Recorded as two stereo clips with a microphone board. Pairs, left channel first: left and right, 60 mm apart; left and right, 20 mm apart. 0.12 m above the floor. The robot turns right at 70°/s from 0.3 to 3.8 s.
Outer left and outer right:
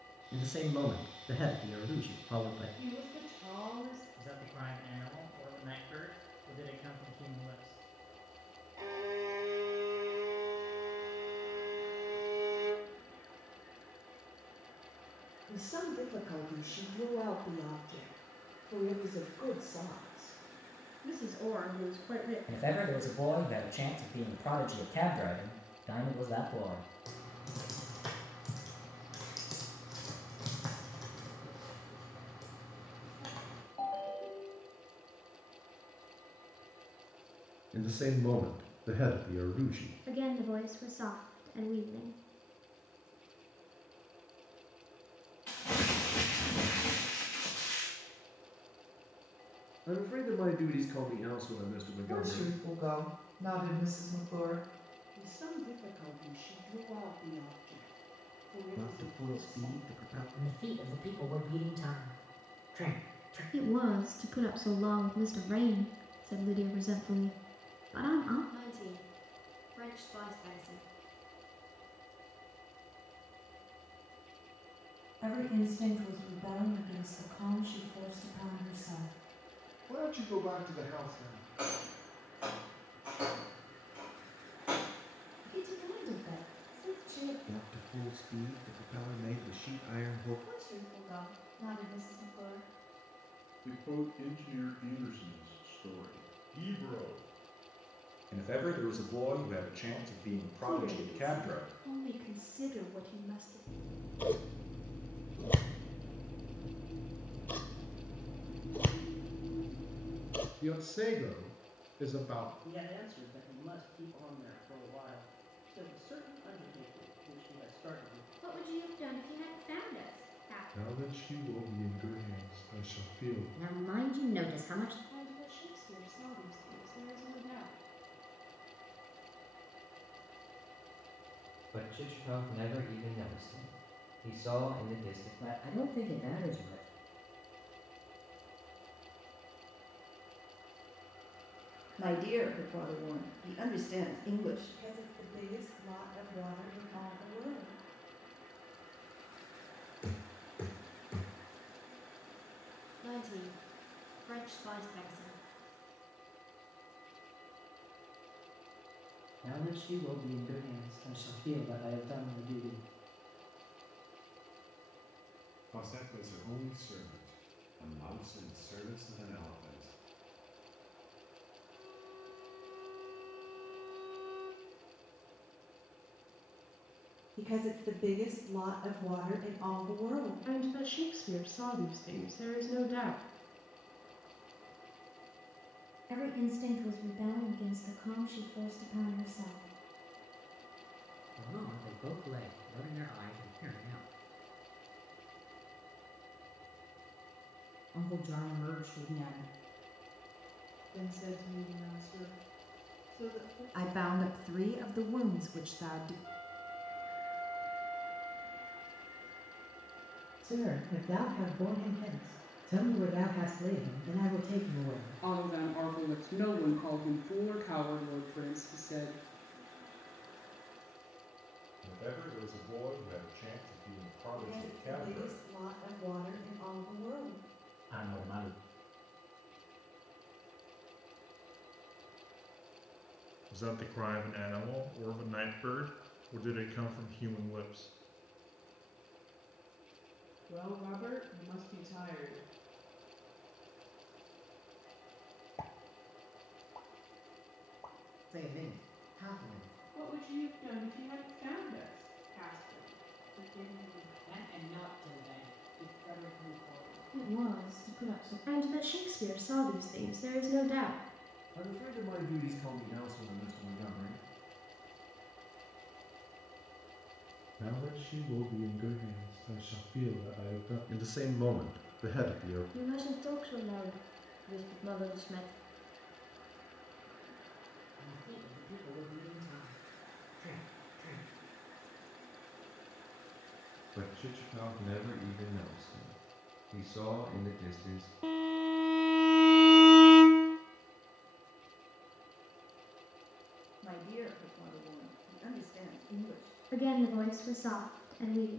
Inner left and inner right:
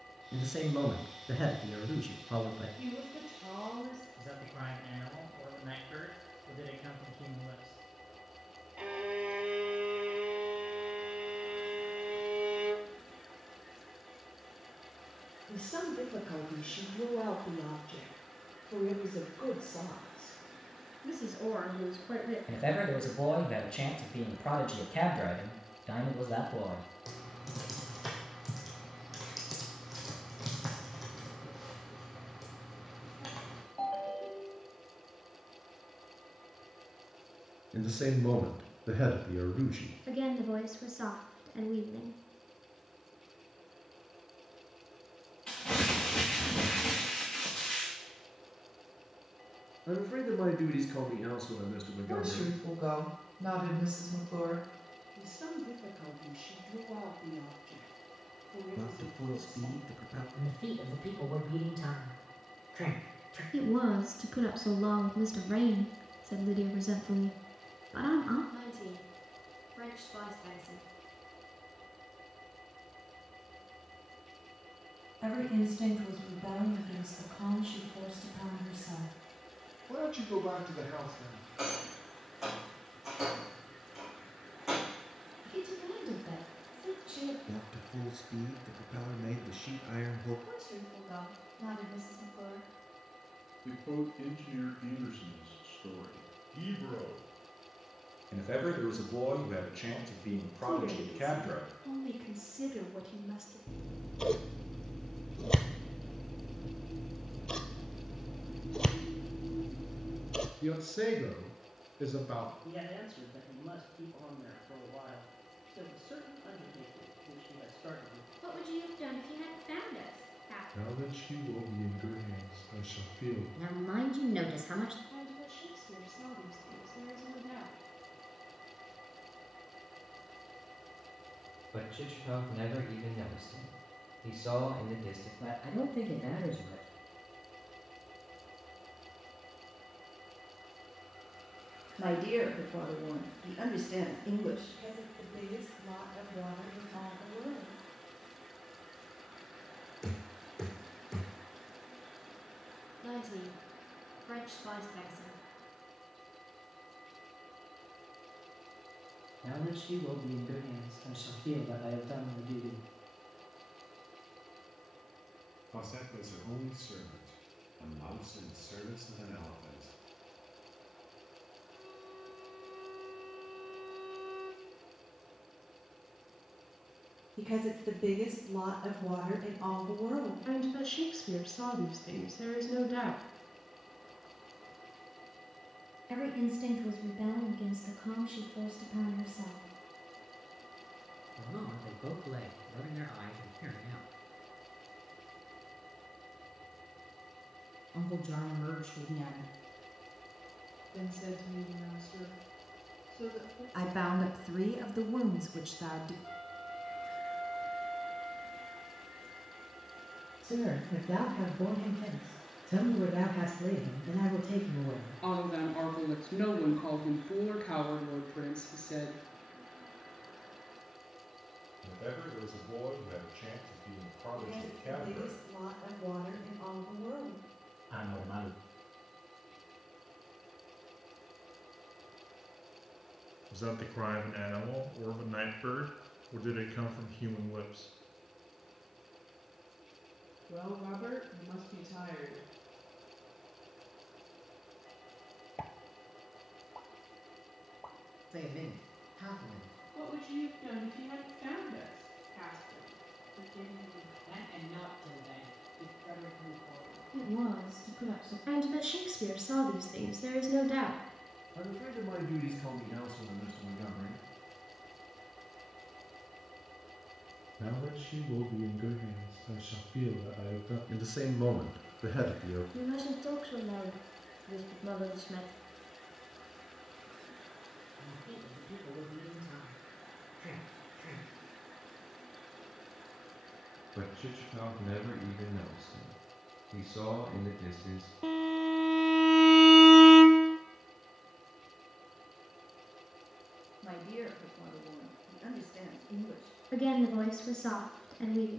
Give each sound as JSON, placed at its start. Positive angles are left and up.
{"t": 0.3, "sound": "a man speaking", "side_deg": -10, "distance_m": 1.1}
{"t": 2.8, "sound": "a woman speaking", "azimuth_deg": -65, "distance_m": 2.5}
{"t": 4.2, "sound": "a man speaking", "side_deg": -20, "distance_m": 1.3}
{"t": 8.8, "sound": "a violin", "side_deg": -70, "distance_m": 0.5}
{"t": 15.5, "sound": "a woman speaking", "side_deg": 50, "distance_m": 2.0}
{"t": 21.0, "sound": "a woman speaking", "side_deg": -15, "distance_m": 1.5}
{"t": 22.5, "sound": "a man speaking", "side_deg": 45, "distance_m": 2.0}
{"t": 27.1, "sound": "typing on a keyboard", "side_deg": -10, "distance_m": 2.5}
{"t": 33.8, "sound": "a ringtone", "side_deg": 65, "distance_m": 1.8}
{"t": 37.7, "sound": "a man speaking", "side_deg": -25, "distance_m": 1.8}
{"t": 40.1, "sound": "a woman speaking", "side_deg": -25, "distance_m": 1.3}
{"t": 45.5, "sound": "crumpling", "side_deg": 25, "distance_m": 2.5}
{"t": 49.9, "sound": "a man speaking", "side_deg": 20, "distance_m": 1.7}
{"t": 52.1, "sound": "a woman speaking", "side_deg": -35, "distance_m": 3.5}
{"t": 55.2, "sound": "a woman speaking", "side_deg": -25, "distance_m": 1.9}
{"t": 58.8, "sound": "a man speaking", "side_deg": -20, "distance_m": 1.4}
{"t": 60.3, "sound": "a man speaking", "side_deg": -5, "distance_m": 4.0}
{"t": 63.5, "sound": "a woman speaking", "side_deg": -20, "distance_m": 1.2}
{"t": 68.5, "sound": "a woman speaking", "side_deg": 0, "distance_m": 1.3}
{"t": 75.2, "sound": "a woman speaking", "side_deg": -40, "distance_m": 3.5}
{"t": 79.9, "sound": "a man speaking", "side_deg": -25, "distance_m": 3.5}
{"t": 81.6, "sound": "a rattle", "side_deg": -15, "distance_m": 2.5}
{"t": 85.5, "sound": "a woman speaking", "side_deg": -40, "distance_m": 3.0}
{"t": 87.5, "sound": "a man speaking", "side_deg": -25, "distance_m": 1.4}
{"t": 90.5, "sound": "a woman speaking", "side_deg": -15, "distance_m": 4.5}
{"t": 93.7, "sound": "a man speaking", "side_deg": 20, "distance_m": 2.5}
{"t": 96.5, "sound": "a man speaking", "side_deg": 20, "distance_m": 3.5}
{"t": 98.3, "sound": "a man speaking", "side_deg": 10, "distance_m": 2.5}
{"t": 100.6, "sound": "a woman speaking", "side_deg": -25, "distance_m": 1.9}
{"t": 103.7, "sound": "scissors", "side_deg": 35, "distance_m": 0.5}
{"t": 110.6, "sound": "a man speaking", "side_deg": 5, "distance_m": 1.7}
{"t": 112.6, "sound": "a woman speaking", "side_deg": -20, "distance_m": 4.0}
{"t": 118.4, "sound": "a woman speaking", "side_deg": 30, "distance_m": 2.0}
{"t": 120.7, "sound": "a man speaking", "side_deg": 15, "distance_m": 2.0}
{"t": 123.6, "sound": "a woman speaking", "side_deg": -30, "distance_m": 1.4}
{"t": 125.1, "sound": "a woman speaking", "side_deg": 0, "distance_m": 3.0}
{"t": 131.7, "sound": "a man speaking", "side_deg": -30, "distance_m": 3.5}
{"t": 135.4, "sound": "a man speaking", "side_deg": 45, "distance_m": 1.6}
{"t": 142.0, "sound": "a woman speaking", "side_deg": 0, "distance_m": 2.5}
{"t": 144.7, "sound": "a woman speaking", "side_deg": -35, "distance_m": 3.5}
{"t": 150.0, "sound": "knocking", "side_deg": 25, "distance_m": 4.5}
{"t": 153.0, "sound": "a woman speaking", "side_deg": -5, "distance_m": 1.4}
{"t": 159.4, "sound": "a man speaking", "side_deg": -20, "distance_m": 4.0}
{"t": 165.7, "sound": "a man speaking", "side_deg": -20, "distance_m": 3.0}
{"t": 171.8, "sound": "a violin", "side_deg": -10, "distance_m": 1.3}
{"t": 177.4, "sound": "a woman speaking", "side_deg": -25, "distance_m": 3.5}
{"t": 180.4, "sound": "a woman speaking", "side_deg": 20, "distance_m": 1.5}
{"t": 186.1, "sound": "a woman speaking", "side_deg": -40, "distance_m": 2.5}
{"t": 191.4, "sound": "a man speaking", "side_deg": -40, "distance_m": 1.6}
{"t": 197.9, "sound": "a woman speaking", "side_deg": 35, "distance_m": 1.3}
{"t": 200.9, "sound": "a woman speaking", "side_deg": 35, "distance_m": 2.5}
{"t": 203.7, "sound": "a woman speaking", "side_deg": -15, "distance_m": 1.2}
{"t": 206.2, "sound": "a flute", "side_deg": -20, "distance_m": 1.0}
{"t": 210.4, "sound": "a man speaking", "side_deg": -25, "distance_m": 2.5}
{"t": 215.2, "sound": "a woman speaking", "side_deg": 50, "distance_m": 1.7}
{"t": 221.8, "sound": "a man speaking", "side_deg": -40, "distance_m": 3.0}
{"t": 224.4, "sound": "a woman speaking", "side_deg": -10, "distance_m": 4.5}
{"t": 227.9, "sound": "a man speaking", "side_deg": -25, "distance_m": 1.4}
{"t": 233.5, "sound": "a man speaking", "side_deg": 5, "distance_m": 1.1}
{"t": 240.5, "sound": "a woman speaking", "side_deg": 5, "distance_m": 3.0}
{"t": 245.6, "sound": "a pop", "side_deg": 70, "distance_m": 0.7}
{"t": 248.3, "sound": "a man speaking", "side_deg": -35, "distance_m": 2.0}
{"t": 249.9, "sound": "a woman speaking", "side_deg": 20, "distance_m": 3.5}
{"t": 254.3, "sound": "a man speaking", "side_deg": 10, "distance_m": 3.5}
{"t": 257.1, "sound": "a woman speaking", "side_deg": -25, "distance_m": 2.5}
{"t": 258.5, "sound": "a woman speaking", "side_deg": -30, "distance_m": 1.7}
{"t": 261.6, "sound": "a man speaking", "side_deg": 55, "distance_m": 2.0}
{"t": 267.6, "sound": "a man speaking", "side_deg": -20, "distance_m": 1.6}
{"t": 270.9, "sound": "a man speaking", "side_deg": 0, "distance_m": 1.1}
{"t": 272.7, "sound": "a woman speaking", "side_deg": -15, "distance_m": 1.3}
{"t": 278.0, "sound": "a man speaking", "side_deg": -50, "distance_m": 2.5}
{"t": 283.9, "sound": "a man speaking", "side_deg": 0, "distance_m": 1.7}
{"t": 288.2, "sound": "a violin", "side_deg": -15, "distance_m": 0.6}
{"t": 293.8, "sound": "a woman speaking", "side_deg": 40, "distance_m": 1.7}
{"t": 296.7, "sound": "a woman speaking", "side_deg": 35, "distance_m": 1.8}